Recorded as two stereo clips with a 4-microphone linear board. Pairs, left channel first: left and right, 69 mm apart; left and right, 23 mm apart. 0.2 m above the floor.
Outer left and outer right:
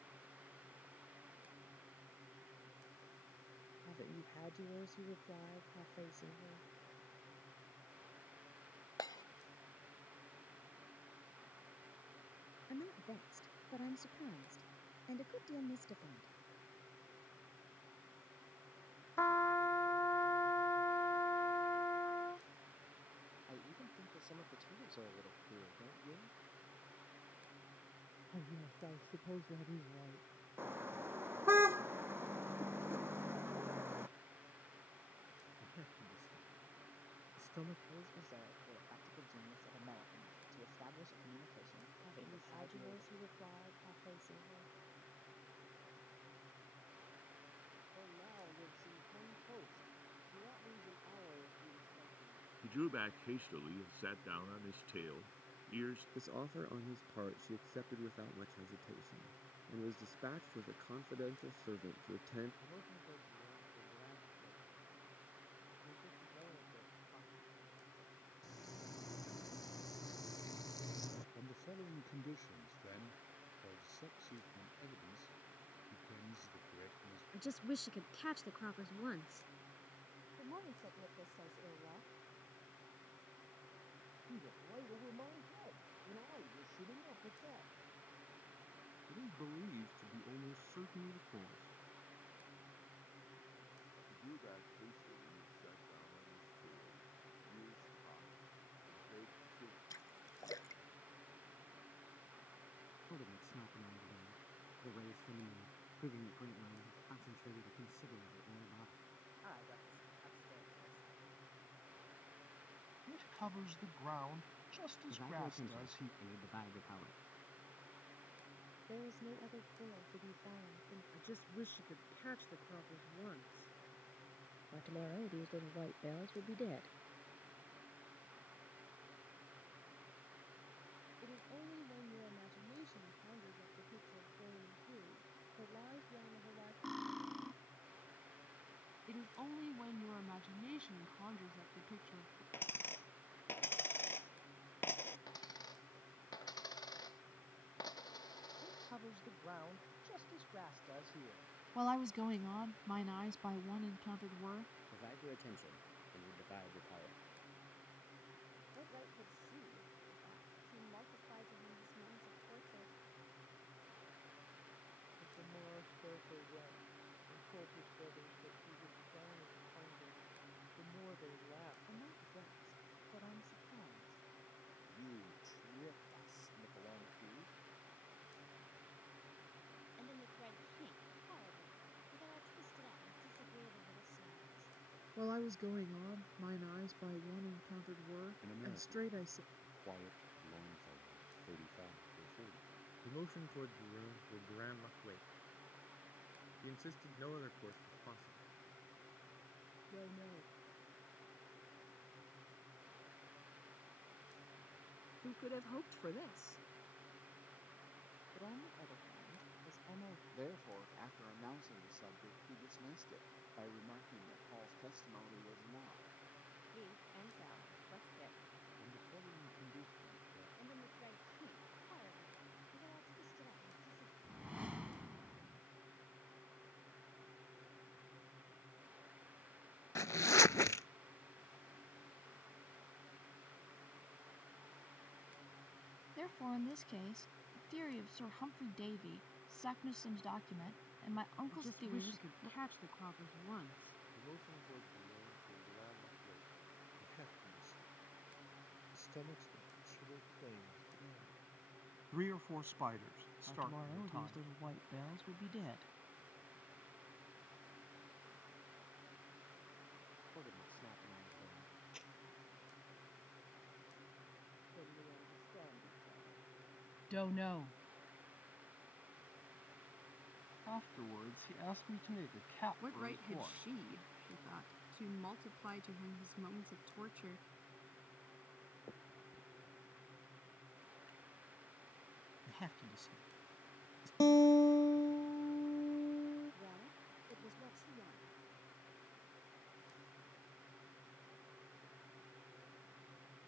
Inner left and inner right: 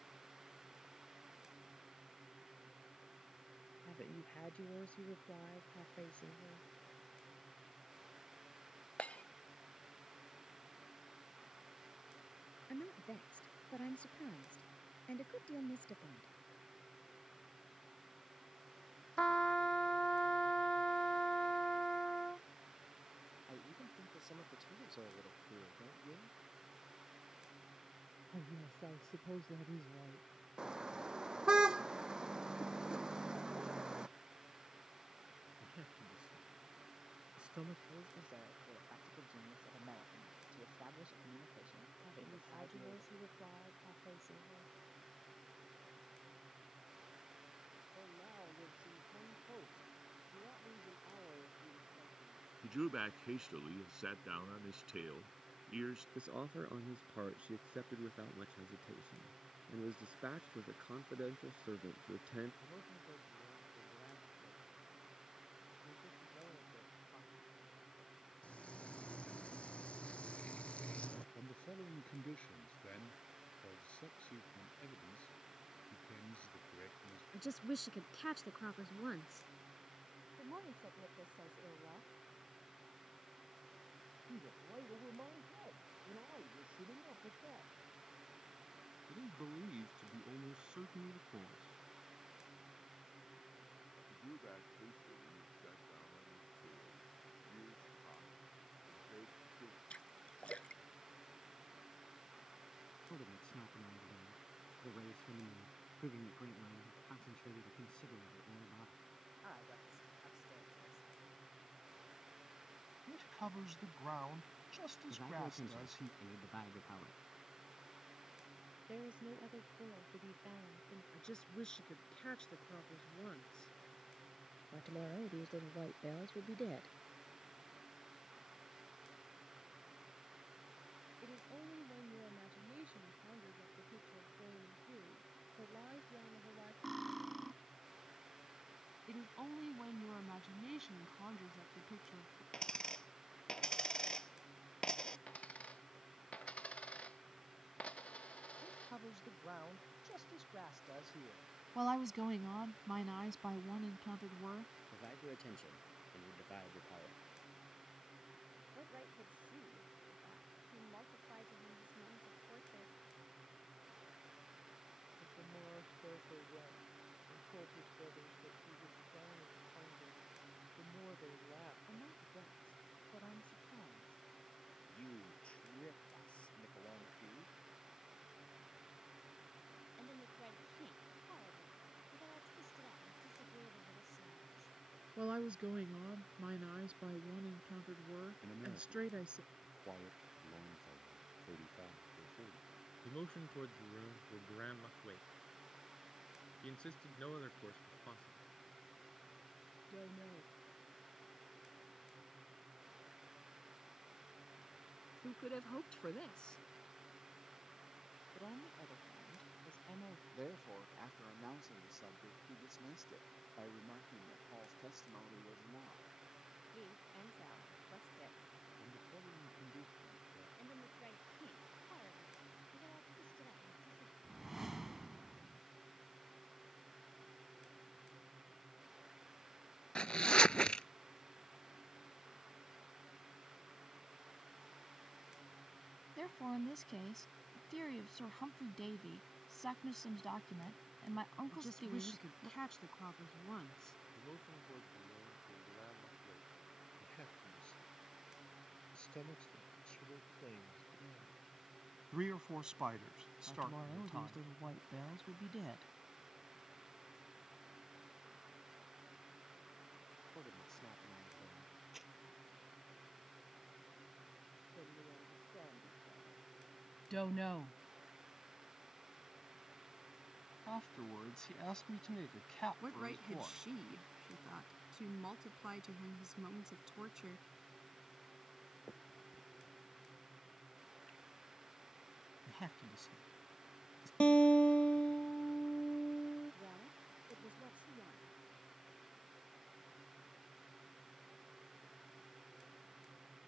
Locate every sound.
3.9 s a woman speaking: 65° left (ahead or behind); by 6.7 s 60° left (ahead or behind)
9.0 s breaking glass: 70° left (ahead or behind)
12.7 s a woman speaking: 70° left (ahead or behind)
19.2 s a trumpet: 35° left (ahead or behind)
23.5 s a man speaking: 15° right (ahead or behind)
28.3 s a woman speaking: 25° left (ahead or behind)
30.6 s a car horn: 35° right (ahead or behind)
35.6 s a man speaking: 50° right (ahead or behind)
37.9 s a man speaking: 55° right (ahead or behind)
42.0 s a woman speaking: centre (ahead or behind)
47.9 s a man speaking: 55° right (ahead or behind)
52.6 s a man speaking: 25° right (ahead or behind)
56.1 s a man speaking: 60° right (ahead or behind)
62.6 s a man speaking: 50° left (ahead or behind)
68.4 s frying: 65° left (ahead or behind)
71.3 s a man speaking: 65° left (ahead or behind)
77.3 s a woman speaking: centre (ahead or behind)
80.4 s a woman speaking: 70° right (ahead or behind)
84.3 s a man speaking: 70° right (ahead or behind)
89.1 s a man speaking: 45° right (ahead or behind)
94.1 s a man speaking: 70° left (ahead or behind)
99.9 s a splash: 65° left (ahead or behind)
103.1 s a man speaking: 45° left (ahead or behind)
109.4 s a man speaking: 25° right (ahead or behind)
113.1 s a man speaking: 15° right (ahead or behind)
115.1 s a man speaking: 30° left (ahead or behind)
118.9 s a woman speaking: 60° right (ahead or behind)
121.1 s a woman speaking: 35° left (ahead or behind)
124.7 s a woman speaking: 20° left (ahead or behind)
131.2 s a woman speaking: 70° right (ahead or behind)
136.8 s cutlery clinking: centre (ahead or behind)
139.1 s a woman speaking: 15° right (ahead or behind)
142.5 s a dropped coin: 35° left (ahead or behind)
145.3 s a dropped coin: 75° left (ahead or behind)
148.6 s a man speaking: 20° right (ahead or behind)
151.8 s a woman speaking: 10° right (ahead or behind)
154.9 s a man speaking: 40° left (ahead or behind)
158.8 s a woman speaking: 85° right
165.2 s a woman speaking: 20° left (ahead or behind)
171.9 s a woman speaking: 75° left (ahead or behind)
174.8 s a man speaking: 65° left (ahead or behind)
180.0 s a woman speaking: 10° left (ahead or behind)
185.2 s a woman speaking: 60° right (ahead or behind)
188.4 s a man speaking: 5° left (ahead or behind)
193.0 s a man speaking: 50° left (ahead or behind)
199.9 s a woman speaking: 40° left (ahead or behind)
205.2 s a woman speaking: 45° left (ahead or behind)
208.3 s a woman speaking: 55° left (ahead or behind)
210.3 s a woman speaking: 15° right (ahead or behind)
216.7 s a woman speaking: 20° left (ahead or behind)
218.8 s a man speaking: 45° right (ahead or behind)
220.6 s a woman speaking: 50° left (ahead or behind)
224.2 s a whoosh: 20° right (ahead or behind)
229.9 s a zipper: 50° left (ahead or behind)
236.2 s a woman speaking: 10° left (ahead or behind)
241.5 s a woman speaking: 30° left (ahead or behind)
244.2 s a man speaking: 75° left (ahead or behind)
247.0 s a man speaking: 50° left (ahead or behind)
252.1 s a man speaking: 35° right (ahead or behind)
253.5 s a woman speaking: 10° right (ahead or behind)
260.4 s a man speaking: 25° left (ahead or behind)
261.9 s crumpling: 10° right (ahead or behind)
264.8 s a woman speaking: 85° left
267.1 s a woman speaking: 15° left (ahead or behind)
270.7 s a man speaking: 30° left (ahead or behind)
272.8 s a woman speaking: 20° right (ahead or behind)
278.9 s a finger snap: 85° left
282.5 s a man speaking: centre (ahead or behind)
284.2 s a guitar: 60° left (ahead or behind)
286.5 s a woman speaking: 85° right